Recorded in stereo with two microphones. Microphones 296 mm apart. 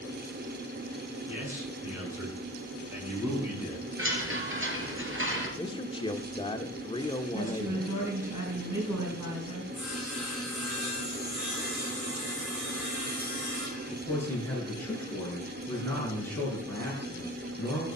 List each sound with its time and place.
1.3 s a man speaking: 5° right (ahead or behind), 5.5 m
4.0 s a chime: 40° right (ahead or behind), 2.5 m
5.6 s a man speaking: 15° left (ahead or behind), 0.8 m
7.3 s a woman speaking: 80° right, 4.5 m
9.7 s sawing: 45° right (ahead or behind), 9 m
13.9 s a man speaking: 5° left (ahead or behind), 5 m